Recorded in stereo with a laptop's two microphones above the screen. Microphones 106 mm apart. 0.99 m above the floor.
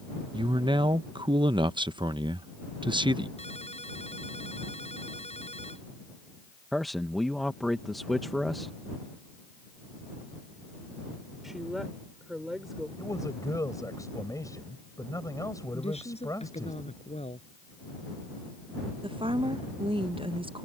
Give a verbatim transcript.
You are now cool enough, Sophronia, to see the... Carson, will you operate the switch for us? She let her legs go. It was a girl's exclamation, but nothing else would have expressed it. Well. The farmer leaned on his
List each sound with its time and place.
0.3 s a man speaking: 50° right (ahead or behind)
3.4 s a ringtone: 85° left
6.7 s a man speaking: centre (ahead or behind)
11.4 s a woman speaking: 5° right (ahead or behind)
13.0 s a man speaking: 30° left (ahead or behind)
15.7 s a woman speaking: 80° left
19.0 s a woman speaking: 55° right (ahead or behind)